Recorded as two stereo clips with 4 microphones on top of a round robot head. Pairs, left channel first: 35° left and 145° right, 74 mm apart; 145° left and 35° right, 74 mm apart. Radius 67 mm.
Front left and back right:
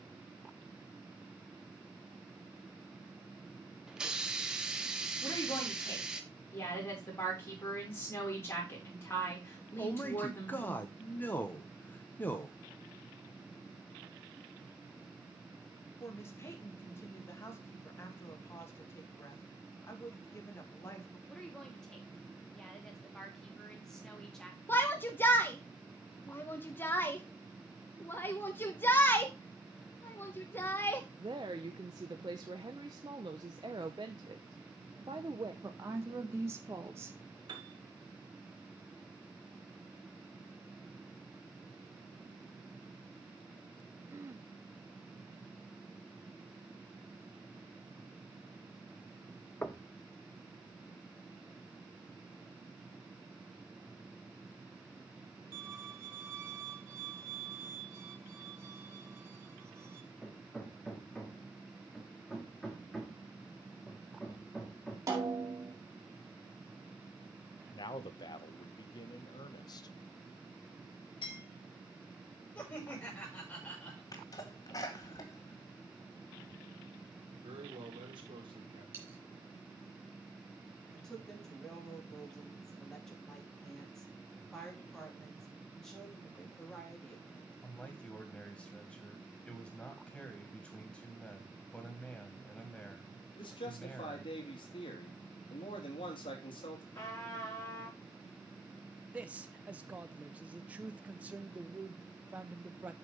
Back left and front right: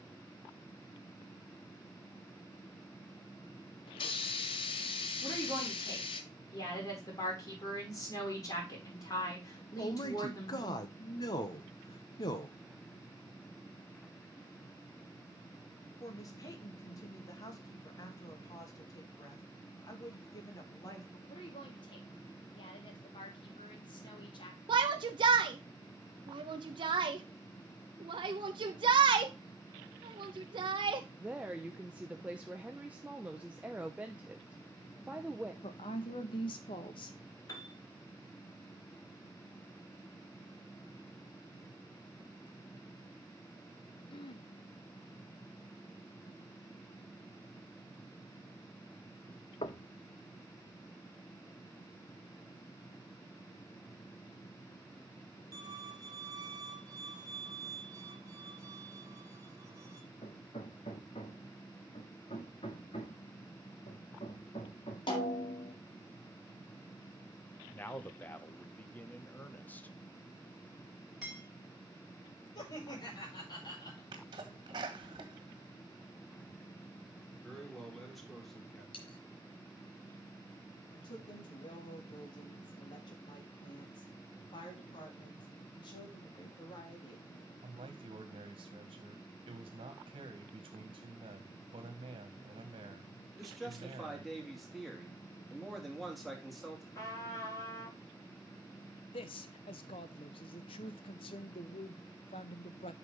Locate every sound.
3.9 s a hiss: 135° left, 0.9 m
5.2 s a woman speaking: 100° left, 5.5 m
9.8 s a man speaking: 105° left, 1.4 m
16.0 s a woman speaking: 95° left, 2.5 m
21.3 s a woman speaking: 120° left, 3 m
24.7 s a shout: 25° right, 0.8 m
31.2 s a woman speaking: 110° right, 0.7 m
35.6 s a woman speaking: 160° left, 1.3 m
37.5 s a piano: 175° right, 1.9 m
44.1 s throat clearing: 155° left, 0.5 m
49.6 s knocking: 110° left, 0.7 m
55.5 s a violin: 80° right, 1.2 m
60.2 s hammering: 125° left, 1.7 m
65.1 s a snare drum: 165° left, 2 m
67.7 s a man speaking: 75° left, 0.8 m
71.2 s hammering: 55° left, 4 m
72.5 s laughter: 110° left, 5 m
74.1 s a sneeze: 5° right, 1.7 m
77.4 s a man speaking: 130° right, 3 m
78.9 s a dropped coin: 160° left, 3 m
80.9 s a woman speaking: 120° left, 4 m
87.6 s a man speaking: 40° right, 1.5 m
93.3 s a man speaking: 55° left, 3 m
97.0 s a trumpet: 90° left, 5.5 m
99.1 s a man speaking: 145° left, 0.8 m